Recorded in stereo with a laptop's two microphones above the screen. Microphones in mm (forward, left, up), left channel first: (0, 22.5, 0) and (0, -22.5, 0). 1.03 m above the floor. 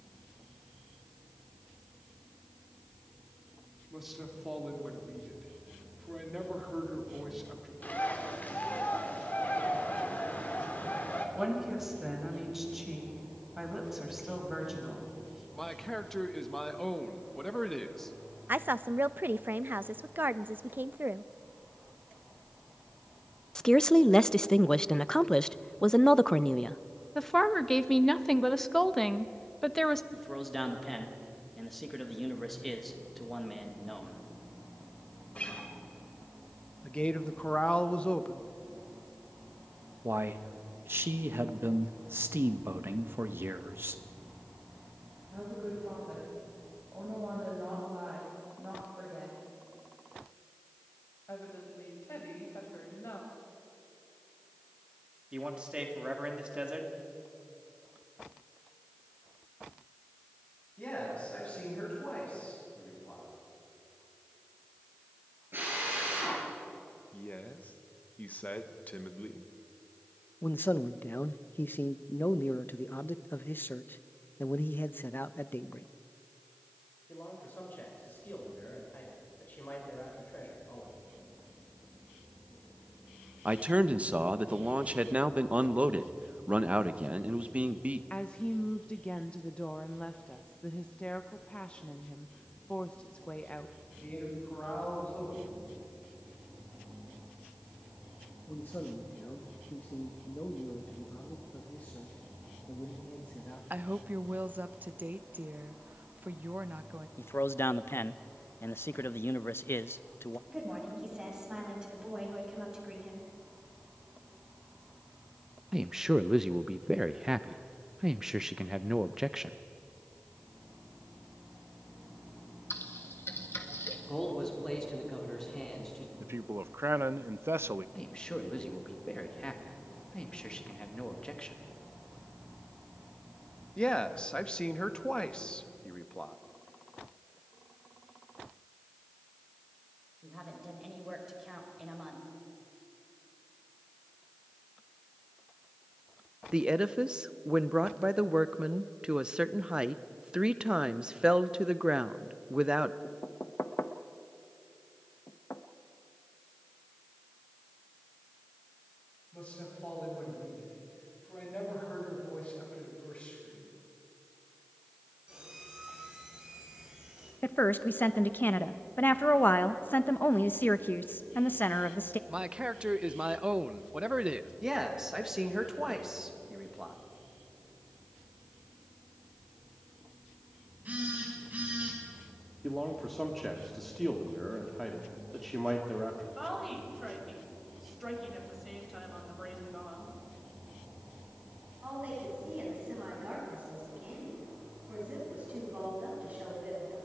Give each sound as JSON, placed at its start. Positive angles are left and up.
{"t": 3.9, "sound": "a man speaking", "side_deg": -5, "distance_m": 2.0}
{"t": 7.8, "sound": "a bird", "side_deg": 40, "distance_m": 2.5}
{"t": 11.3, "sound": "a woman speaking", "side_deg": -10, "distance_m": 6.0}
{"t": 15.5, "sound": "a man speaking", "side_deg": 10, "distance_m": 1.6}
{"t": 18.5, "sound": "a woman speaking", "side_deg": -50, "distance_m": 0.6}
{"t": 23.6, "sound": "a woman speaking", "side_deg": 15, "distance_m": 0.5}
{"t": 27.1, "sound": "a woman speaking", "side_deg": 10, "distance_m": 1.0}
{"t": 30.1, "sound": "a man speaking", "side_deg": 5, "distance_m": 1.6}
{"t": 35.4, "sound": "a guitar", "side_deg": 30, "distance_m": 3.0}
{"t": 36.8, "sound": "a man speaking", "side_deg": 25, "distance_m": 0.8}
{"t": 40.0, "sound": "a man speaking", "side_deg": -55, "distance_m": 1.1}
{"t": 45.3, "sound": "a woman speaking", "side_deg": -35, "distance_m": 6.5}
{"t": 51.3, "sound": "a woman speaking", "side_deg": 85, "distance_m": 5.5}
{"t": 55.3, "sound": "a man speaking", "side_deg": -25, "distance_m": 2.0}
{"t": 60.8, "sound": "a man speaking", "side_deg": 35, "distance_m": 10.0}
{"t": 65.5, "sound": "a drill", "side_deg": -55, "distance_m": 7.0}
{"t": 67.1, "sound": "a man speaking", "side_deg": 40, "distance_m": 1.2}
{"t": 70.4, "sound": "a man speaking", "side_deg": 50, "distance_m": 0.5}
{"t": 77.1, "sound": "a man speaking", "side_deg": 45, "distance_m": 5.5}
{"t": 83.5, "sound": "a man speaking", "side_deg": -30, "distance_m": 0.6}
{"t": 88.1, "sound": "a woman speaking", "side_deg": 25, "distance_m": 0.8}
{"t": 93.9, "sound": "a man speaking", "side_deg": 40, "distance_m": 7.5}
{"t": 98.5, "sound": "a man speaking", "side_deg": 50, "distance_m": 1.5}
{"t": 103.7, "sound": "a woman speaking", "side_deg": -40, "distance_m": 0.9}
{"t": 107.2, "sound": "a man speaking", "side_deg": 65, "distance_m": 0.6}
{"t": 110.5, "sound": "a woman speaking", "side_deg": -15, "distance_m": 8.5}
{"t": 115.7, "sound": "a man speaking", "side_deg": -10, "distance_m": 0.5}
{"t": 122.7, "sound": "typing on a keyboard", "side_deg": 70, "distance_m": 1.8}
{"t": 124.1, "sound": "a man speaking", "side_deg": 15, "distance_m": 2.5}
{"t": 126.2, "sound": "a man speaking", "side_deg": -60, "distance_m": 0.5}
{"t": 128.0, "sound": "a man speaking", "side_deg": 20, "distance_m": 1.6}
{"t": 133.8, "sound": "a man speaking", "side_deg": 20, "distance_m": 1.2}
{"t": 140.2, "sound": "a woman speaking", "side_deg": -10, "distance_m": 4.5}
{"t": 146.5, "sound": "a woman speaking", "side_deg": -20, "distance_m": 0.5}
{"t": 153.0, "sound": "knocking", "side_deg": 70, "distance_m": 0.7}
{"t": 159.3, "sound": "a man speaking", "side_deg": 30, "distance_m": 7.0}
{"t": 165.3, "sound": "a squeak", "side_deg": -20, "distance_m": 4.5}
{"t": 167.4, "sound": "a woman speaking", "side_deg": 50, "distance_m": 0.8}
{"t": 172.3, "sound": "a man speaking", "side_deg": -20, "distance_m": 0.7}
{"t": 174.6, "sound": "a man speaking", "side_deg": -10, "distance_m": 1.6}
{"t": 180.8, "sound": "a phone buzzing", "side_deg": -40, "distance_m": 7.0}
{"t": 182.6, "sound": "a man speaking", "side_deg": 5, "distance_m": 1.7}
{"t": 186.4, "sound": "a woman speaking", "side_deg": 0, "distance_m": 6.0}
{"t": 191.8, "sound": "a woman speaking", "side_deg": -35, "distance_m": 7.5}